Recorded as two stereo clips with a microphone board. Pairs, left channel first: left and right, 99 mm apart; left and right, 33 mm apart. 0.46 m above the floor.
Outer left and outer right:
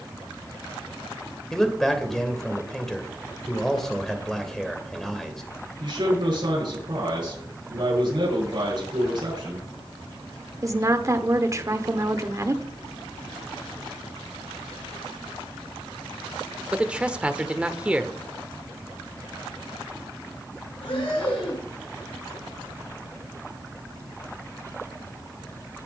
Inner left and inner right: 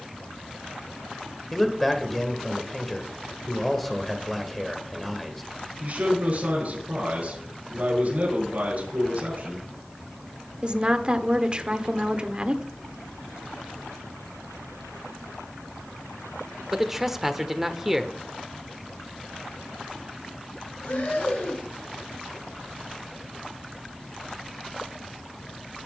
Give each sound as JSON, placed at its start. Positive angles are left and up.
{"t": 1.5, "sound": "a man speaking", "side_deg": 5, "distance_m": 2.5}
{"t": 5.8, "sound": "a man speaking", "side_deg": -45, "distance_m": 8.5}
{"t": 10.6, "sound": "a woman speaking", "side_deg": -30, "distance_m": 1.2}
{"t": 16.7, "sound": "a man speaking", "side_deg": -10, "distance_m": 1.1}
{"t": 20.8, "sound": "breathing", "side_deg": 70, "distance_m": 7.0}